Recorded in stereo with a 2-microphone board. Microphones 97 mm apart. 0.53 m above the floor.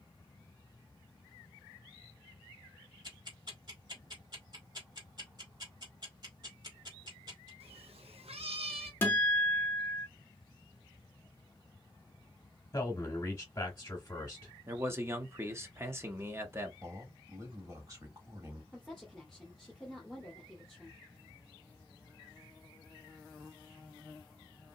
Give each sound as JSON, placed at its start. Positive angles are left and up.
{"t": 3.0, "sound": "ticking", "side_deg": -45, "distance_m": 1.9}
{"t": 7.6, "sound": "a cat meowing", "side_deg": -85, "distance_m": 0.6}
{"t": 9.0, "sound": "a guitar", "side_deg": 20, "distance_m": 1.1}
{"t": 12.7, "sound": "a man speaking", "side_deg": 30, "distance_m": 1.2}
{"t": 14.7, "sound": "a man speaking", "side_deg": -25, "distance_m": 0.7}
{"t": 16.8, "sound": "a man speaking", "side_deg": -35, "distance_m": 1.6}
{"t": 18.7, "sound": "a woman speaking", "side_deg": 5, "distance_m": 1.1}